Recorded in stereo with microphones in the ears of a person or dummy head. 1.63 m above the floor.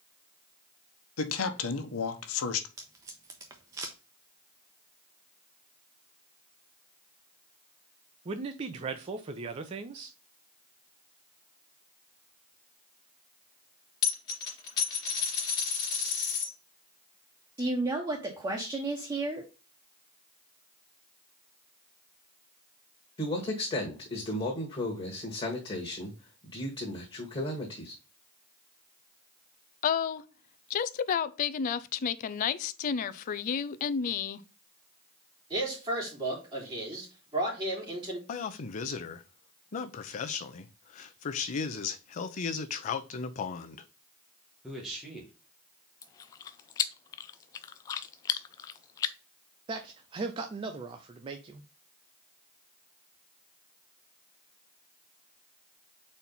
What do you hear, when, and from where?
1.2 s a man speaking: 85° left, 1.2 m
2.8 s tape being pulled: 15° right (ahead or behind), 0.8 m
8.2 s a man speaking: 30° right (ahead or behind), 0.7 m
14.0 s a dropped coin: 30° left (ahead or behind), 2.5 m
17.6 s a woman speaking: 20° right (ahead or behind), 0.9 m
23.2 s a man speaking: 30° left (ahead or behind), 1.4 m
29.8 s a woman speaking: 50° left (ahead or behind), 0.6 m
35.5 s a man speaking: 30° right (ahead or behind), 3 m
38.3 s a man speaking: 45° left (ahead or behind), 0.7 m
44.6 s a man speaking: 5° right (ahead or behind), 1.6 m
46.0 s chewing: 25° left (ahead or behind), 0.5 m
49.7 s a man speaking: 30° right (ahead or behind), 0.7 m